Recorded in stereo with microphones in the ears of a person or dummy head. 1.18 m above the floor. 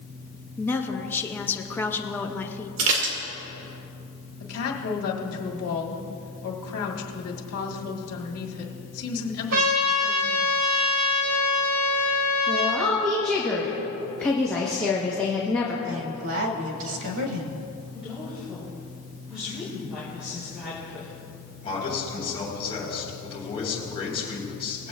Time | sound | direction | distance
0.6 | a woman speaking | 10° left (ahead or behind) | 0.8 m
2.8 | dishes clattering | 70° right (ahead or behind) | 2.0 m
4.4 | a woman speaking | 75° left (ahead or behind) | 1.9 m
9.5 | a trumpet | 75° right (ahead or behind) | 2.5 m
12.5 | a woman speaking | 10° left (ahead or behind) | 1.2 m
15.8 | a woman speaking | 85° right | 2.0 m
17.9 | a woman speaking | 5° right (ahead or behind) | 3.5 m
21.6 | a man speaking | 30° left (ahead or behind) | 4 m